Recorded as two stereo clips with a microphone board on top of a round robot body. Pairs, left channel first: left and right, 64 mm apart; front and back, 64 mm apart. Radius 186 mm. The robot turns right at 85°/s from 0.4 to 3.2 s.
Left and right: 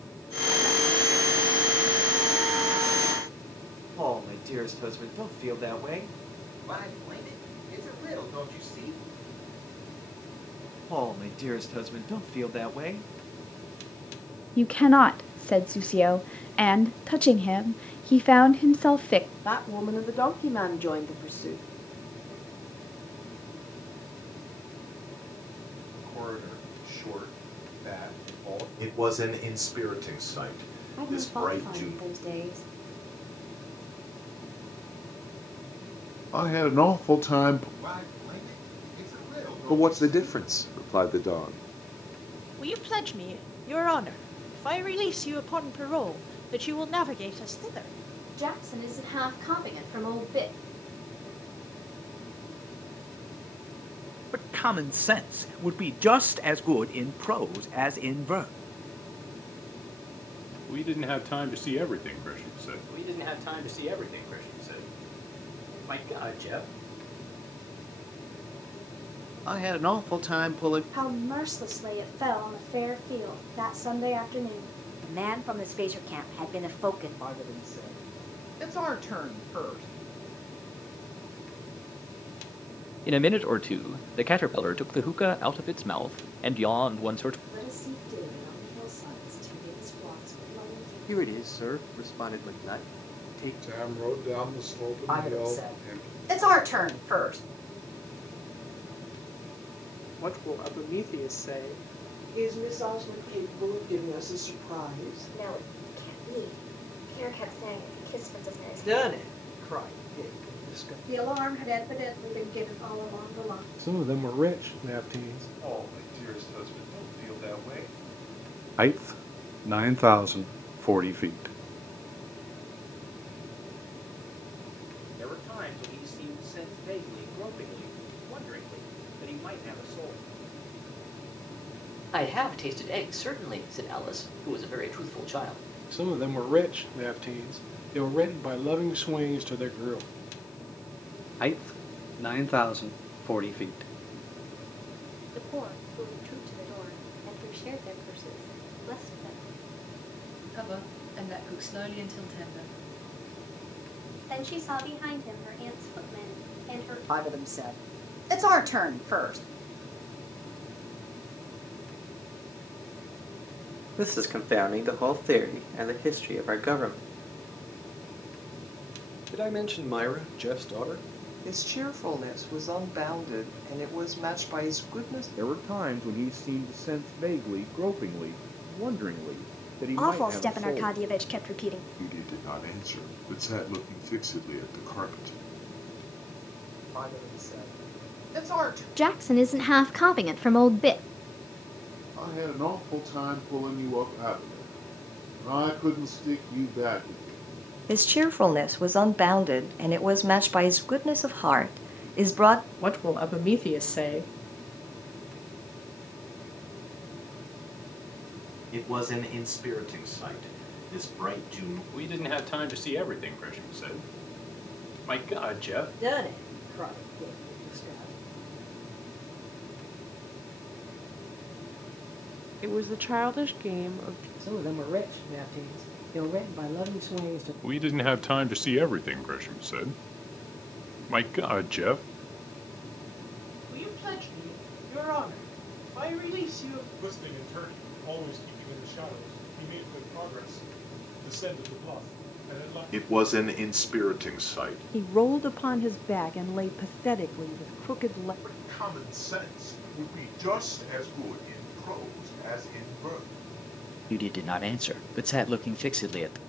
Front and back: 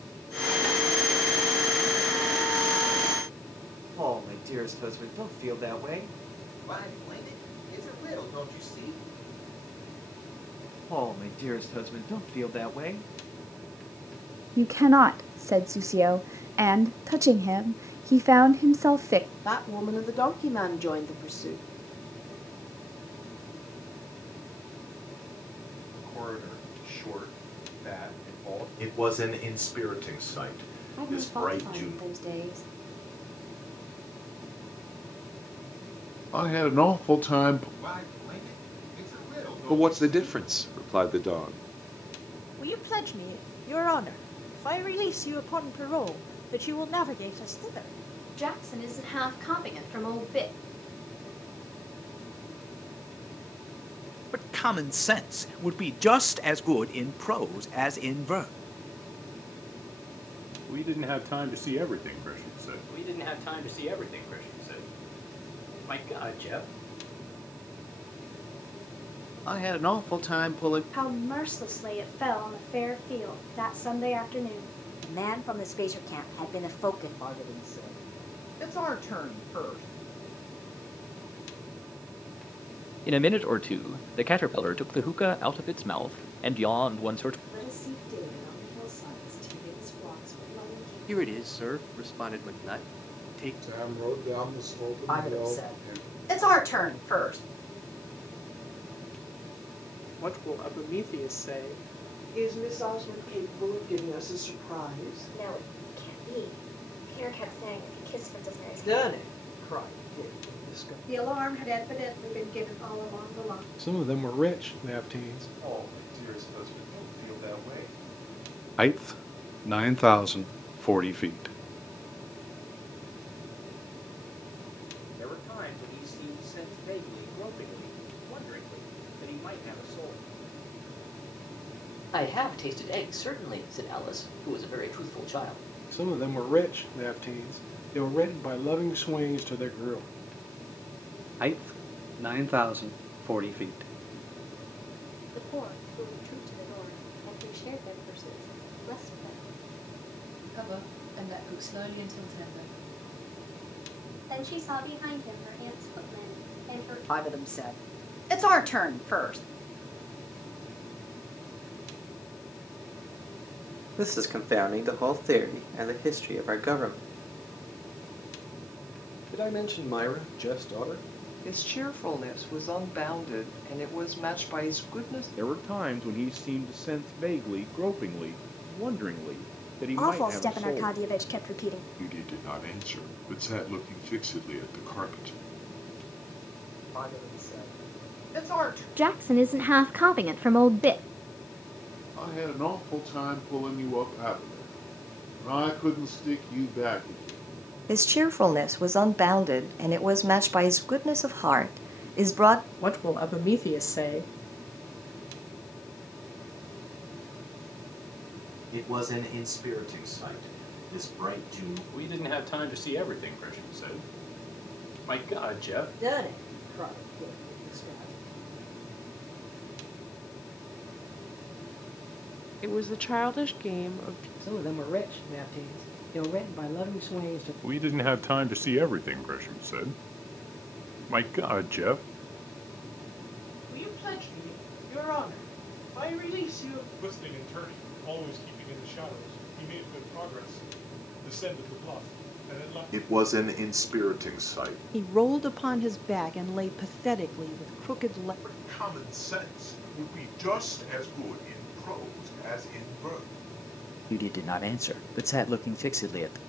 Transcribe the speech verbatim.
Oh, my dearest husband, don't feel that way. Why blame it? It's a riddle, don't you see? Oh, my dearest husband, don't feel that way. You cannot, said Soussio, and, touching him, he found himself fixed. That woman of the donkey man joined the pursuit. The coroner, short, fat, and bald. It was an inspiriting sight. This bright June those days. I had an awful time. Why blame it? It's a riddle. But what's the difference? Replied the Don. Will you pledge me, your honor, if I release you upon parole, that you will navigate us thither? Jackson isn't half copying it from old Vic. But common sense would be just as good in prose as in verse. We didn't have time to see everything, Christian said. We didn't have time to see everything, Christian said. My God, Jeff. I had an awful time pulling... How mercilessly it fell on the fair field that Sunday afternoon. The man from the spacer camp had been a focus, Marvin said. It's our turn first. In a minute or two, the caterpillar took the hookah out of its mouth and yawned one sort of... Let us see David on the hillsides to get his flocks flooded. Here it is, sir, responded McNutt. Take... Sam rode down the slope of the hill. And... It's our turn first. What will Epimetheus say? Is Miss Osmond capable of giving us a surprise? No, it can't be. Pierre kept saying if he kissed Princess Mary's hand. Done it, cried Dick. The alarm had evidently been given all along the line. Some of them were rich, Naptines. Oh, my dearest husband, don't feel that way. Height, nine thousand forty feet. There were times when he seemed to sense vaguely, gropingly, wonderingly, that he might have a soul. I have tasted eggs, certainly, said Alice, who was a very truthful child. Some of them were rich, Naptines. They were written by loving swains to their girl. Height, nine thousand forty feet. The poor, who were true to the Lord, and who shared their pursuits, blessed them. Cover, and that cooked slowly until tender. Then she saw behind him her aunt's footman, and her... Five of them said, it's our turn first. This is confounding the whole theory and the history of our government. Did I mention Myra, Jeff's daughter? His cheerfulness was unbounded, and it was matched by his goodness. There were times when he seemed to sense vaguely, gropingly, wonderingly, that he Awful, might have Stepan Arkadyevitch kept repeating. Judy did not answer, but sat looking fixedly at the carpet. Five of them said, it's art. Jackson isn't half copying it from old Bit. I had an awful time pulling you up out of there. I couldn't stick you back again. His cheerfulness was unbounded, and it was matched by his goodness of heart. Is brought... What will Epimetheus say? It was an inspiriting sight, this bright June... We didn't have time to see everything, Gresham said. My God, Jeff. Done it, cried Dick with disgust. It was the childish game of... Some of them were rich, Naptines. They were written by loving swains to... We didn't have time to see everything, Gresham said. My God, Jeff. Will you pledge me, your honor, if I release you... Twisting and turning, always keeping in the shadow, he made good progress, descended the bluff, and at last... It was an inspiriting sight. He rolled upon his back and lay pathetically with crooked legs. But common sense would be just as good in prose as in verse. Judy did not answer, but sat looking fixedly at them.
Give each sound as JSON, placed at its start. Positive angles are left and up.
{"t": 4.0, "sound": "a man speaking", "azimuth_deg": -130, "distance_m": 2.5}
{"t": 6.7, "sound": "a man speaking", "azimuth_deg": -20, "distance_m": 4.5}
{"t": 10.9, "sound": "a man speaking", "azimuth_deg": -10, "distance_m": 1.3}
{"t": 14.6, "sound": "a woman speaking", "azimuth_deg": 160, "distance_m": 0.9}
{"t": 19.4, "sound": "a woman speaking", "azimuth_deg": 35, "distance_m": 2.0}
{"t": 26.0, "sound": "a man speaking", "azimuth_deg": -75, "distance_m": 4.0}
{"t": 28.8, "sound": "a man speaking", "azimuth_deg": -65, "distance_m": 4.0}
{"t": 31.0, "sound": "a woman speaking", "azimuth_deg": -135, "distance_m": 2.5}
{"t": 36.3, "sound": "a man speaking", "azimuth_deg": 55, "distance_m": 0.9}
{"t": 37.8, "sound": "a man speaking", "azimuth_deg": -80, "distance_m": 5.5}
{"t": 39.7, "sound": "a man speaking", "azimuth_deg": 100, "distance_m": 1.1}
{"t": 42.6, "sound": "a woman speaking", "azimuth_deg": 10, "distance_m": 1.0}
{"t": 48.4, "sound": "a woman speaking", "azimuth_deg": -85, "distance_m": 3.0}
{"t": 54.3, "sound": "a man speaking", "azimuth_deg": -90, "distance_m": 0.8}
{"t": 60.7, "sound": "a man speaking", "azimuth_deg": 155, "distance_m": 1.2}
{"t": 62.9, "sound": "a man speaking", "azimuth_deg": -55, "distance_m": 2.5}
{"t": 69.5, "sound": "a man speaking", "azimuth_deg": -40, "distance_m": 0.9}
{"t": 70.9, "sound": "a woman speaking", "azimuth_deg": -70, "distance_m": 2.5}
{"t": 75.0, "sound": "a woman speaking", "azimuth_deg": -30, "distance_m": 1.5}
{"t": 77.2, "sound": "a woman speaking", "azimuth_deg": -5, "distance_m": 1.5}
{"t": 83.1, "sound": "a man speaking", "azimuth_deg": 45, "distance_m": 0.7}
{"t": 87.5, "sound": "a woman speaking", "azimuth_deg": -75, "distance_m": 4.5}
{"t": 91.1, "sound": "a man speaking", "azimuth_deg": 95, "distance_m": 1.1}
{"t": 93.6, "sound": "a man speaking", "azimuth_deg": -165, "distance_m": 3.5}
{"t": 95.1, "sound": "a woman speaking", "azimuth_deg": -45, "distance_m": 4.5}
{"t": 100.2, "sound": "a woman speaking", "azimuth_deg": 45, "distance_m": 1.7}
{"t": 102.3, "sound": "a woman speaking", "azimuth_deg": -90, "distance_m": 3.0}
{"t": 105.3, "sound": "a woman speaking", "azimuth_deg": 45, "distance_m": 2.5}
{"t": 108.8, "sound": "a woman speaking", "azimuth_deg": -5, "distance_m": 2.5}
{"t": 111.1, "sound": "a woman speaking", "azimuth_deg": -80, "distance_m": 5.5}
{"t": 113.8, "sound": "a man speaking", "azimuth_deg": -80, "distance_m": 0.9}
{"t": 115.6, "sound": "a man speaking", "azimuth_deg": -155, "distance_m": 3.0}
{"t": 118.8, "sound": "a man speaking", "azimuth_deg": -80, "distance_m": 0.9}
{"t": 125.2, "sound": "a man speaking", "azimuth_deg": -15, "distance_m": 3.5}
{"t": 132.1, "sound": "a man speaking", "azimuth_deg": 5, "distance_m": 3.0}
{"t": 135.9, "sound": "a man speaking", "azimuth_deg": -25, "distance_m": 1.6}
{"t": 141.4, "sound": "a man speaking", "azimuth_deg": 145, "distance_m": 1.2}
{"t": 145.3, "sound": "a woman speaking", "azimuth_deg": -20, "distance_m": 2.5}
{"t": 150.5, "sound": "a woman speaking", "azimuth_deg": -165, "distance_m": 3.5}
{"t": 154.3, "sound": "a woman speaking", "azimuth_deg": -145, "distance_m": 4.0}
{"t": 157.1, "sound": "a woman speaking", "azimuth_deg": -75, "distance_m": 1.9}
{"t": 164.0, "sound": "a man speaking", "azimuth_deg": -140, "distance_m": 1.9}
{"t": 169.3, "sound": "a man speaking", "azimuth_deg": -5, "distance_m": 2.0}
{"t": 171.4, "sound": "a woman speaking", "azimuth_deg": -60, "distance_m": 2.0}
{"t": 175.4, "sound": "a man speaking", "azimuth_deg": -105, "distance_m": 0.8}
{"t": 180.0, "sound": "a woman speaking", "azimuth_deg": 15, "distance_m": 1.3}
{"t": 182.0, "sound": "a man speaking", "azimuth_deg": 65, "distance_m": 2.0}
{"t": 186.9, "sound": "a woman speaking", "azimuth_deg": -55, "distance_m": 3.5}
{"t": 189.0, "sound": "a woman speaking", "azimuth_deg": 180, "distance_m": 0.7}
{"t": 192.2, "sound": "a man speaking", "azimuth_deg": -70, "distance_m": 1.4}
{"t": 197.9, "sound": "a woman speaking", "azimuth_deg": -140, "distance_m": 1.1}
{"t": 202.8, "sound": "a woman speaking", "azimuth_deg": 20, "distance_m": 1.7}
{"t": 208.7, "sound": "a man speaking", "azimuth_deg": -155, "distance_m": 4.5}
{"t": 211.9, "sound": "a man speaking", "azimuth_deg": 15, "distance_m": 2.5}
{"t": 216.0, "sound": "a woman speaking", "azimuth_deg": -135, "distance_m": 3.0}
{"t": 222.6, "sound": "a woman speaking", "azimuth_deg": -55, "distance_m": 0.8}
{"t": 224.4, "sound": "a man speaking", "azimuth_deg": -55, "distance_m": 1.1}
{"t": 227.6, "sound": "a man speaking", "azimuth_deg": -165, "distance_m": 0.8}
{"t": 233.7, "sound": "a woman speaking", "azimuth_deg": -45, "distance_m": 4.0}
{"t": 237.0, "sound": "a man speaking", "azimuth_deg": -75, "distance_m": 4.5}
{"t": 242.9, "sound": "a man speaking", "azimuth_deg": -165, "distance_m": 1.9}
{"t": 244.9, "sound": "a woman speaking", "azimuth_deg": 95, "distance_m": 1.0}
{"t": 248.4, "sound": "a man speaking", "azimuth_deg": -90, "distance_m": 6.0}
{"t": 254.1, "sound": "a man speaking", "azimuth_deg": 20, "distance_m": 0.9}